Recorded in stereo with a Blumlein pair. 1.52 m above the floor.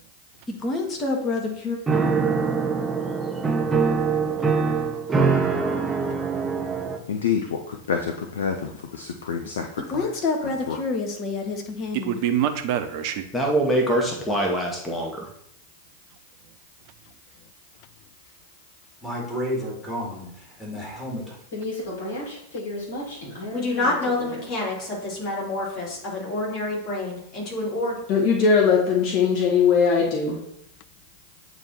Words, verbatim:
He glanced up rather curiously. Indeed, what could better prepare them for the supreme sacrifice? He glanced up rather curiously at his companion. It would be much better if she... That will make our supply last longer. My brave are gone, and the helmet... The musical branch figures much in iron. We do not know the mechanics of this metamorphosis of an ordinary brain into an ord... Don't you dare let them change any way I do.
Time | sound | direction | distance
0.5 | a woman speaking | 15° left | 1.3 m
1.9 | a piano | 15° right | 0.7 m
7.1 | a man speaking | 60° left | 0.6 m
9.8 | a woman speaking | 35° left | 1.2 m
11.9 | a man speaking | 45° right | 0.8 m
13.3 | a man speaking | 10° left | 1.1 m
19.0 | a man speaking | 15° left | 2.5 m
21.5 | a woman speaking | 55° left | 2 m
23.5 | a woman speaking | 35° left | 3.5 m
28.1 | a woman speaking | 40° left | 1.5 m